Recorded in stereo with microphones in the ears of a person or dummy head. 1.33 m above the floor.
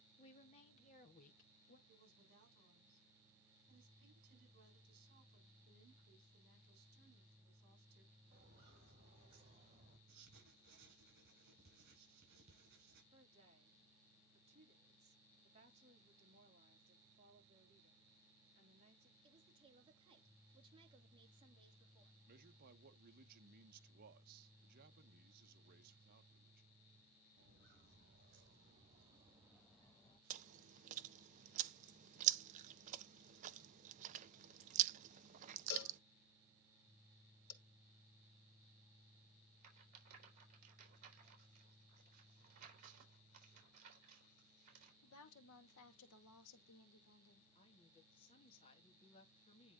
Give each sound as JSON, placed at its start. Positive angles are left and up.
{"t": 0.2, "sound": "a woman speaking", "side_deg": 35, "distance_m": 2.0}
{"t": 1.9, "sound": "a woman speaking", "side_deg": -55, "distance_m": 4.5}
{"t": 8.3, "sound": "footsteps", "side_deg": -40, "distance_m": 5.5}
{"t": 10.1, "sound": "writing", "side_deg": -55, "distance_m": 5.5}
{"t": 13.1, "sound": "a woman speaking", "side_deg": -35, "distance_m": 3.0}
{"t": 19.2, "sound": "a woman speaking", "side_deg": -25, "distance_m": 2.5}
{"t": 22.3, "sound": "a man speaking", "side_deg": -50, "distance_m": 1.1}
{"t": 27.4, "sound": "footsteps", "side_deg": -60, "distance_m": 4.0}
{"t": 30.3, "sound": "chewing", "side_deg": -40, "distance_m": 0.6}
{"t": 35.7, "sound": "a cowbell", "side_deg": 85, "distance_m": 2.0}
{"t": 39.6, "sound": "a rattle", "side_deg": -45, "distance_m": 4.0}
{"t": 45.0, "sound": "a woman speaking", "side_deg": 75, "distance_m": 2.0}
{"t": 47.5, "sound": "a woman speaking", "side_deg": 35, "distance_m": 2.0}